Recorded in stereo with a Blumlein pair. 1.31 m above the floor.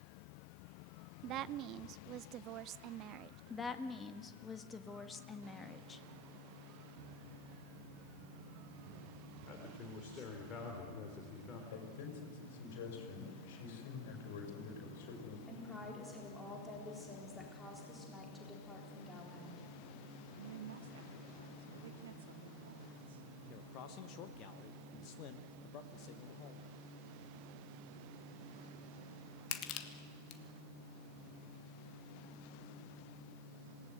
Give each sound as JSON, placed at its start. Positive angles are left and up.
{"t": 1.2, "sound": "a woman speaking", "azimuth_deg": -35, "distance_m": 0.6}
{"t": 3.5, "sound": "a woman speaking", "azimuth_deg": 15, "distance_m": 1.4}
{"t": 9.5, "sound": "a man speaking", "azimuth_deg": 25, "distance_m": 4.0}
{"t": 11.7, "sound": "a man speaking", "azimuth_deg": 50, "distance_m": 6.0}
{"t": 15.5, "sound": "a woman speaking", "azimuth_deg": 5, "distance_m": 4.0}
{"t": 20.4, "sound": "a woman speaking", "azimuth_deg": -60, "distance_m": 1.9}
{"t": 23.5, "sound": "a man speaking", "azimuth_deg": 40, "distance_m": 1.2}
{"t": 29.5, "sound": "crushing", "azimuth_deg": 35, "distance_m": 1.5}